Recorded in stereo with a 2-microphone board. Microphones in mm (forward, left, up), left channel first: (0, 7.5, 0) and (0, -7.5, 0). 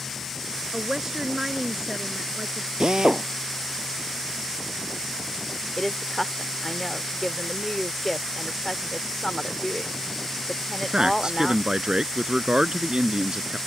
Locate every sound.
0.7 s a woman speaking: 40° right (ahead or behind)
2.8 s a drill: 60° right (ahead or behind)
5.8 s a woman speaking: 30° left (ahead or behind)
10.8 s a man speaking: 70° right (ahead or behind)